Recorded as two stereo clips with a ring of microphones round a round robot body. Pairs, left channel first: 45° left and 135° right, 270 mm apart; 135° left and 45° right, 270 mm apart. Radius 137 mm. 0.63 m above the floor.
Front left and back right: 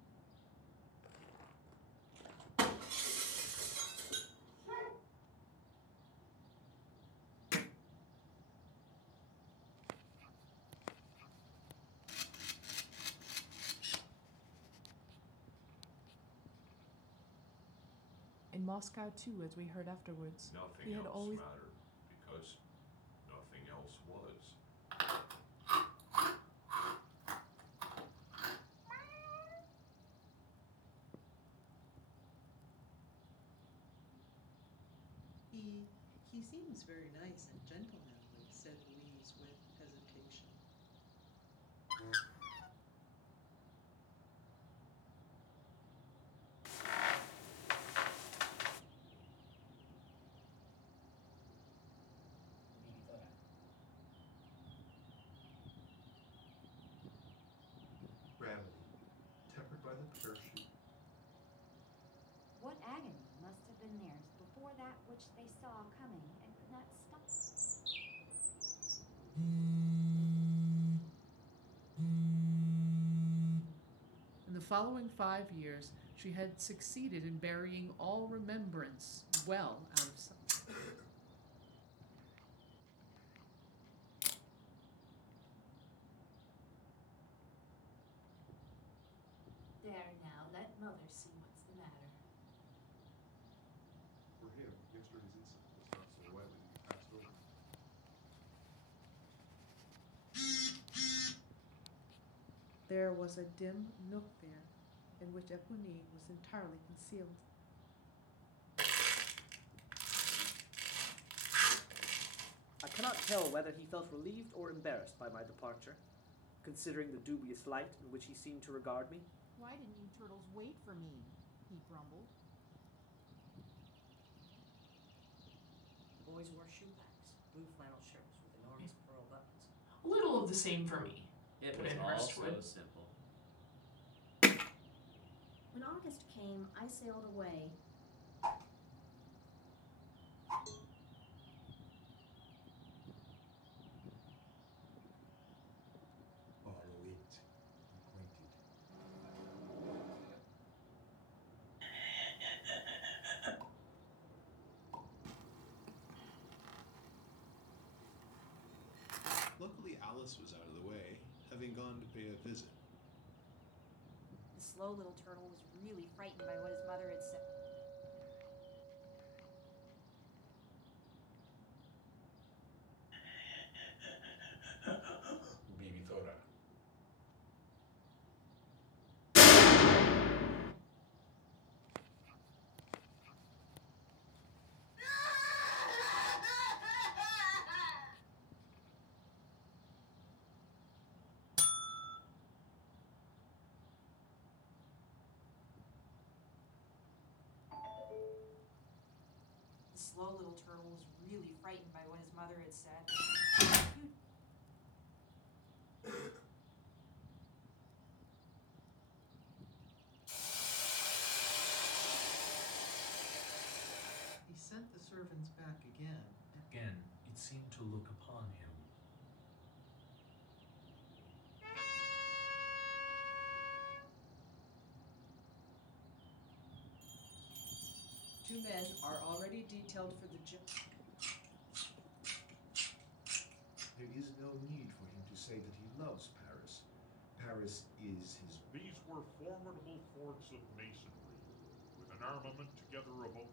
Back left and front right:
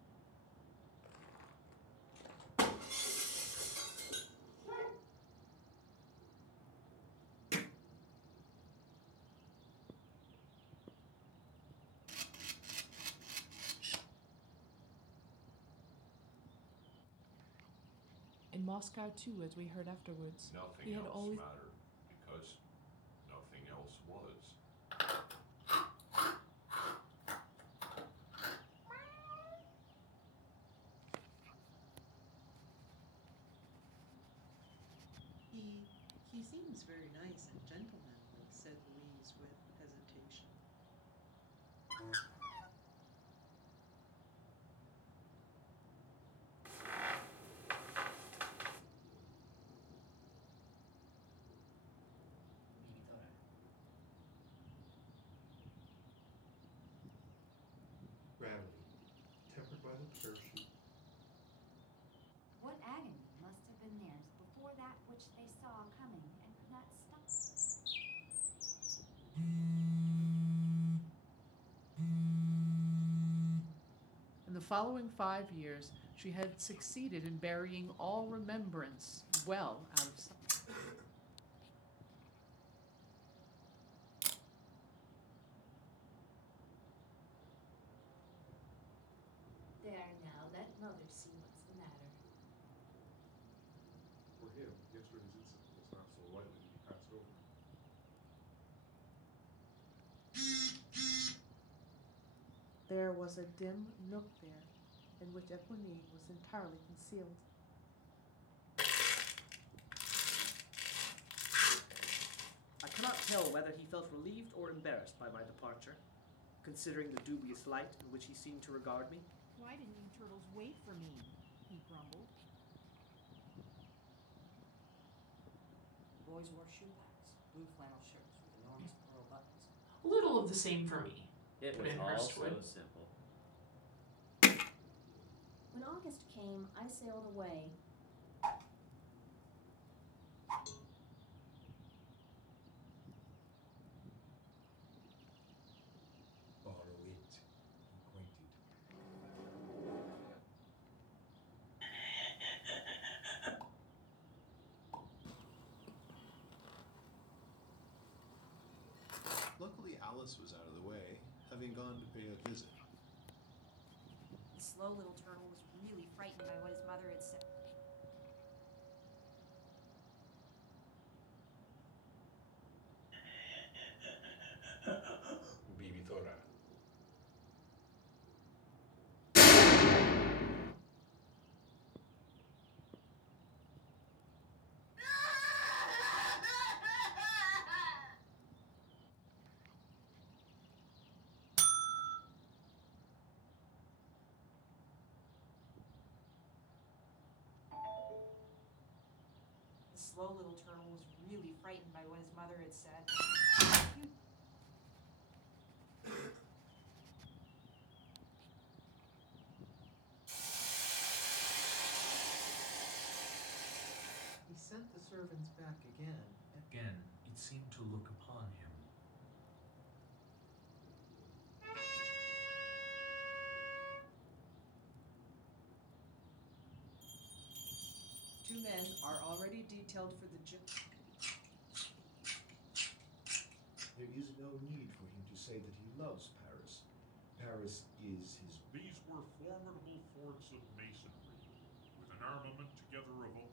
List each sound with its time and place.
1.0 s footsteps: 80° left, 0.9 m; by 2.5 s 170° right, 1.4 m
2.6 s breaking glass: 125° right, 3 m
7.5 s hammering: 20° left, 2.5 m
12.1 s a camera shutter: 5° left, 0.7 m
18.5 s a woman speaking: 75° right, 0.5 m
20.4 s a man speaking: 10° left, 3 m
24.9 s chewing: 160° right, 1.8 m
28.9 s a cat meowing: 125° right, 1.0 m
35.5 s a woman speaking: 5° right, 1.5 m
41.9 s a bird: 60° left, 0.6 m
46.6 s a crack: 40° left, 0.5 m
52.7 s a man speaking: 10° right, 2.5 m
58.4 s a man speaking: 15° left, 2 m
60.1 s keys jangling: 155° right, 2 m
62.6 s a woman speaking: 40° right, 1.5 m
67.3 s a bird: 140° left, 0.9 m
69.3 s a phone buzzing: 60° right, 1.6 m
74.5 s a woman speaking: 130° right, 0.7 m
79.3 s ticking: 140° right, 3 m
80.7 s a cough: 10° right, 3 m
84.2 s a camera shutter: 5° right, 0.6 m
89.8 s a woman speaking: 10° left, 2 m
94.4 s a man speaking: 125° right, 2.5 m
100.3 s a phone buzzing: 10° left, 1.9 m
102.9 s a woman speaking: 65° left, 0.8 m
108.8 s crushing: straight behind, 0.9 m
112.8 s a man speaking: 125° left, 0.7 m
119.6 s a woman speaking: 70° right, 0.6 m
126.2 s a man speaking: 115° right, 1.8 m
128.8 s a woman speaking: 5° left, 5.5 m
131.6 s a man speaking: 140° right, 1.3 m
134.4 s hammering: 130° left, 0.7 m
135.7 s a woman speaking: 25° left, 1.5 m
138.4 s a whoosh: 55° right, 1.8 m
140.7 s a cowbell: 145° left, 0.7 m
146.6 s a man speaking: 115° right, 2.5 m
148.9 s a microwave: 145° right, 1.0 m
151.8 s laughter: 140° right, 2 m
153.6 s a pop: 140° right, 3.5 m
155.2 s tearing paper: 150° right, 0.6 m
159.6 s a man speaking: 75° left, 1.0 m
164.6 s a woman speaking: 50° right, 0.9 m
166.4 s a clink: 95° right, 1.0 m
173.1 s laughter: 15° left, 1.2 m
175.7 s a man speaking: 140° right, 1.6 m
179.3 s a door slam: 80° left, 0.7 m
185.0 s crying: straight ahead, 3 m
191.6 s a buzzer: 60° right, 1.0 m
197.7 s a ringtone: 20° left, 4 m
199.9 s a woman speaking: 40° left, 2.0 m
203.1 s a door slam: 15° right, 0.9 m
206.0 s a cough: 35° right, 2.0 m
210.3 s a hiss: 10° left, 3 m
214.5 s a woman speaking: 35° left, 2 m
216.7 s a man speaking: 5° right, 4 m
221.6 s a trumpet: 10° right, 3.5 m
227.0 s a bell: 105° right, 1.8 m
228.4 s a woman speaking: straight ahead, 1.6 m
230.7 s chewing: 120° right, 3 m
234.0 s a man speaking: 25° left, 2.5 m
238.7 s a man speaking: 40° right, 1.4 m